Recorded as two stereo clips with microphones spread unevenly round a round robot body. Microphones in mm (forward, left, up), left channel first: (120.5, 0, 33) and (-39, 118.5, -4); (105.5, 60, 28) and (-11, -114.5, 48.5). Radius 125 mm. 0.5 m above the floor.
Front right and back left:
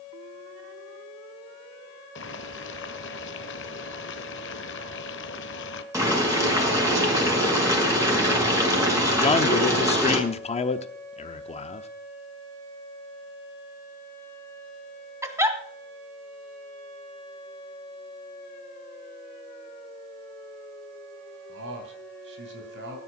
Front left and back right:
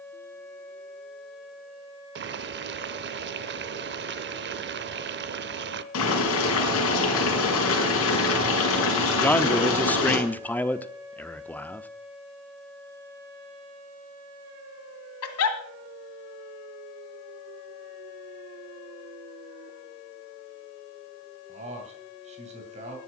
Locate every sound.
2.1 s boiling: 85° right, 0.8 m
5.9 s boiling: 70° left, 4.5 m
9.2 s a man speaking: straight ahead, 0.9 m
15.2 s a giggle: 65° left, 2.0 m
21.5 s a man speaking: 175° left, 3 m